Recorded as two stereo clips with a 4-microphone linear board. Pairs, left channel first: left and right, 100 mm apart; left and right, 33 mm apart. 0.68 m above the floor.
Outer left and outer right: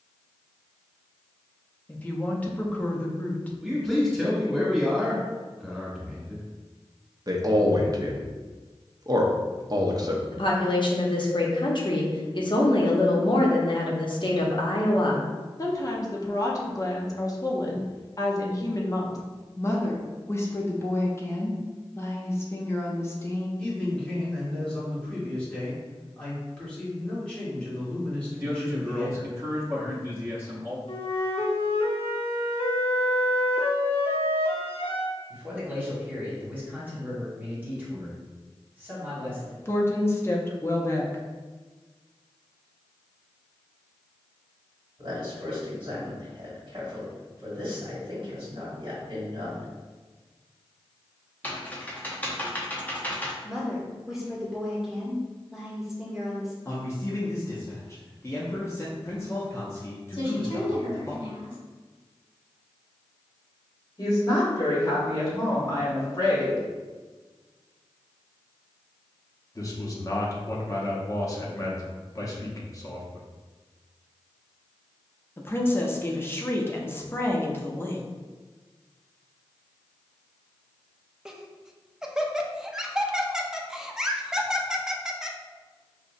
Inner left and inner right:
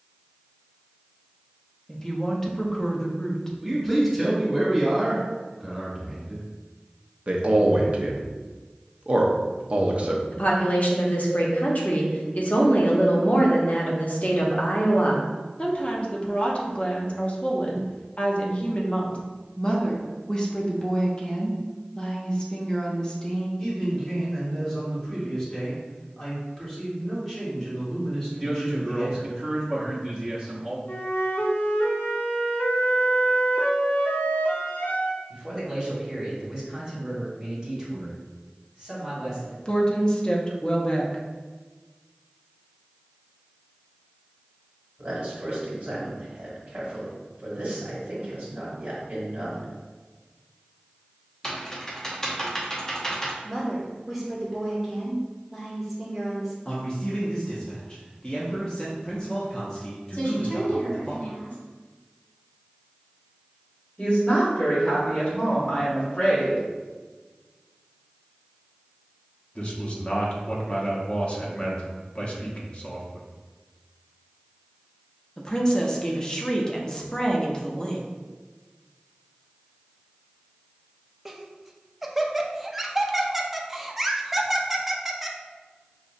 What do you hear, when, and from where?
1.9 s a woman speaking: 15° left (ahead or behind), 0.6 m
3.6 s a man speaking: centre (ahead or behind), 1.4 m
7.3 s a man speaking: 40° right (ahead or behind), 0.6 m
10.3 s a woman speaking: 50° left (ahead or behind), 0.8 m
15.6 s a woman speaking: 35° left (ahead or behind), 0.7 m
19.6 s a woman speaking: 25° left (ahead or behind), 0.7 m
23.6 s a man speaking: 10° left (ahead or behind), 1.8 m
28.4 s a man speaking: 20° right (ahead or behind), 0.6 m
30.9 s a flute: 75° left (ahead or behind), 0.5 m
35.3 s a man speaking: 15° right (ahead or behind), 1.8 m
39.6 s a woman speaking: 25° left (ahead or behind), 0.6 m
45.0 s a man speaking: 50° right (ahead or behind), 1.8 m
51.4 s typing on a keyboard: 15° left (ahead or behind), 0.7 m
53.4 s a woman speaking: 5° right (ahead or behind), 1.5 m
56.6 s a man speaking: 30° left (ahead or behind), 0.6 m
60.1 s a woman speaking: 55° left (ahead or behind), 2.0 m
64.0 s a woman speaking: 40° left (ahead or behind), 1.5 m
69.5 s a man speaking: 35° left (ahead or behind), 0.9 m
75.4 s a woman speaking: 25° left (ahead or behind), 0.6 m
81.2 s laughter: 5° right (ahead or behind), 0.5 m